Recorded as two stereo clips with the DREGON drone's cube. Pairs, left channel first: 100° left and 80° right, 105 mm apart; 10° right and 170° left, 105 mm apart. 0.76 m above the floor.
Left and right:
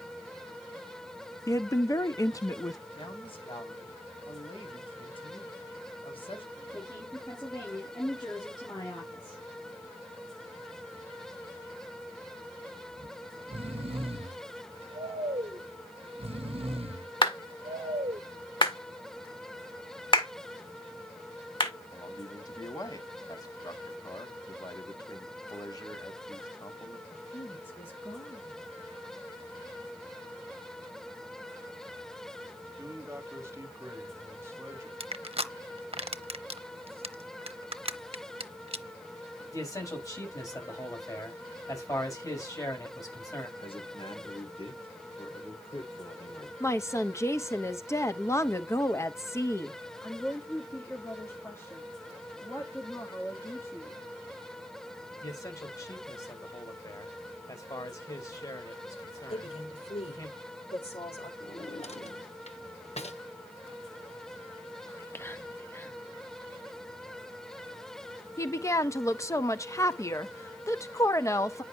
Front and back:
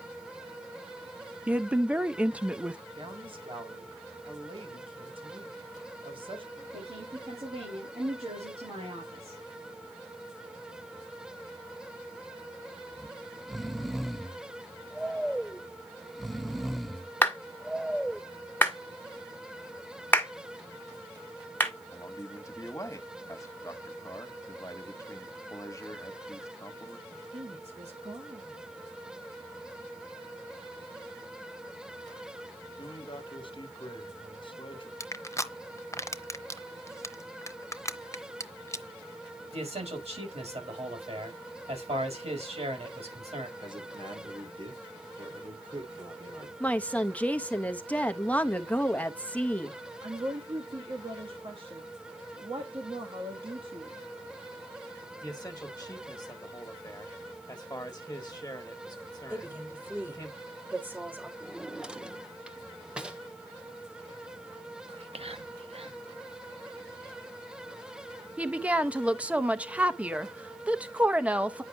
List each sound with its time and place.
1.5 s a woman speaking: 100° left, 0.6 m
3.0 s a man speaking: 135° left, 4 m
6.7 s a woman speaking: 150° left, 5.5 m
12.9 s snoring: 100° right, 0.7 m
17.2 s a clap: 60° left, 1.7 m
21.9 s a man speaking: 50° left, 1.7 m
27.1 s a woman speaking: 170° left, 7 m
32.8 s a man speaking: 20° right, 1.6 m
35.0 s crushing: 70° right, 0.8 m
39.5 s a man speaking: 160° left, 5 m
43.6 s a man speaking: 130° left, 3 m
46.6 s a woman speaking: 60° left, 1.0 m
50.0 s a woman speaking: 160° left, 1.5 m
55.2 s a man speaking: 55° left, 1.7 m
59.3 s a woman speaking: 95° left, 3.5 m
61.4 s a drawer: 90° left, 1.1 m
64.9 s whispering: 165° left, 0.9 m
68.4 s a woman speaking: 105° left, 0.8 m